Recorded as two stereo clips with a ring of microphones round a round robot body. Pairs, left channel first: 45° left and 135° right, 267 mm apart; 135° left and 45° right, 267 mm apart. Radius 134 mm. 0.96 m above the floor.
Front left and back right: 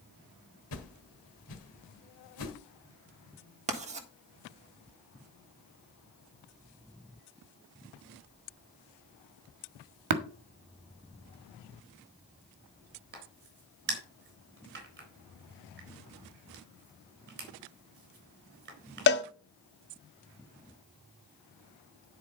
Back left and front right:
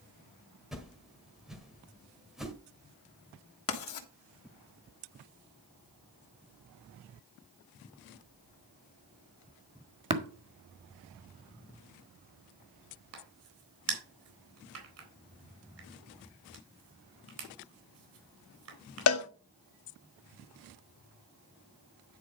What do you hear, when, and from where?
0.7 s a whoosh: 45° left, 1.7 m
3.7 s writing: 165° left, 1.5 m
10.1 s tapping: 115° right, 1.6 m
13.1 s a crack: 80° right, 3.5 m
19.1 s a cowbell: 100° left, 0.9 m